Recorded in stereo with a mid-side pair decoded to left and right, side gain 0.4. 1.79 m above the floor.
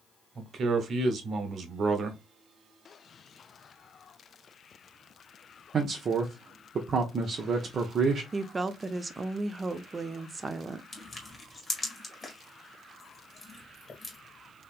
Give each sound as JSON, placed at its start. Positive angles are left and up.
{"t": 0.3, "sound": "a man speaking", "azimuth_deg": -55, "distance_m": 1.2}
{"t": 5.7, "sound": "a man speaking", "azimuth_deg": -50, "distance_m": 0.7}
{"t": 8.3, "sound": "a woman speaking", "azimuth_deg": -30, "distance_m": 0.6}
{"t": 10.9, "sound": "crushing", "azimuth_deg": 30, "distance_m": 1.7}